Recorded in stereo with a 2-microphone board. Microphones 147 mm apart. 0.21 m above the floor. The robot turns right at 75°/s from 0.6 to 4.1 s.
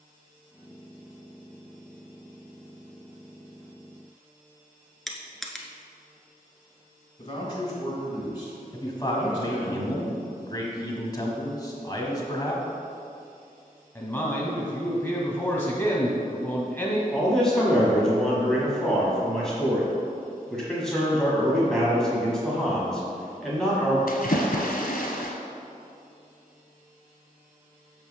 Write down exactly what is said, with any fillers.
Have you thought of maybe a more? Great heathen temples, idols perhaps? And mind, if you appear before us again, upon any All this, however, is wandering afar from my story, which concerns our early battles against the Hans, and not our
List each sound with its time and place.
5.1 s crushing: centre (ahead or behind), 0.8 m
7.2 s a man speaking: 30° left (ahead or behind), 1.8 m
8.7 s a man speaking: 25° left (ahead or behind), 1.1 m
13.9 s a man speaking: 15° left (ahead or behind), 1.3 m
17.1 s a man speaking: 5° left (ahead or behind), 1.6 m
24.1 s a splash: 80° left, 1.0 m